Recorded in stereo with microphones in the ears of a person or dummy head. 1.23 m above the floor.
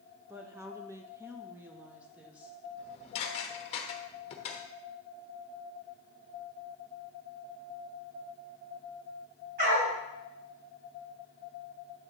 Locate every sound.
0.3 s a woman speaking: 10° right (ahead or behind), 0.6 m; by 2.7 s 5° right (ahead or behind), 1.6 m
2.8 s dishes clattering: 35° left (ahead or behind), 1.0 m
9.6 s a dog barking: 55° right (ahead or behind), 3.5 m